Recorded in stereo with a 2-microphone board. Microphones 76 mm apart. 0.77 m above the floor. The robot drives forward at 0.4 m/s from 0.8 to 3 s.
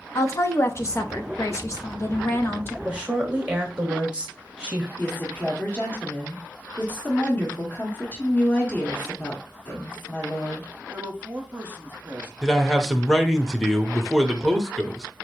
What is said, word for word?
I'll tell you after supper, Grace responded and ran on to her. But shortly after the words, she is a clever gentleman with some wonderful, comforting new ideas about things, my lord. Did I have some writing to do before the post goes?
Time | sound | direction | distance
0.1 | a woman speaking | 40° left (ahead or behind) | 0.7 m
2.9 | a woman speaking | 15° right (ahead or behind) | 1.0 m
5.0 | a woman speaking | 25° left (ahead or behind) | 1.4 m
10.9 | a woman speaking | 25° right (ahead or behind) | 1.3 m
12.4 | a man speaking | 5° left (ahead or behind) | 0.8 m